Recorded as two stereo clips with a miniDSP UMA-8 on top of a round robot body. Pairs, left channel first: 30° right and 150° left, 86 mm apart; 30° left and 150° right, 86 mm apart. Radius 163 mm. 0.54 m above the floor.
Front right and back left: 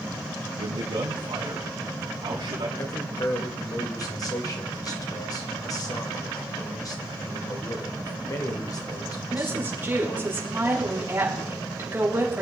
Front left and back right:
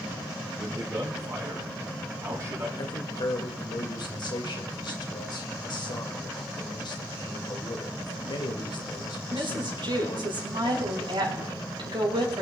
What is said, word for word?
With the gunfire, how should I? Every bird knows sensation is towards a sun, a little, many of these things. Missus Jukes is mightily apt to go with her.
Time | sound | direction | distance
0.6 | a man speaking | 165° left | 3.5 m
2.8 | a man speaking | 10° left | 2 m
9.3 | a woman speaking | 145° right | 6 m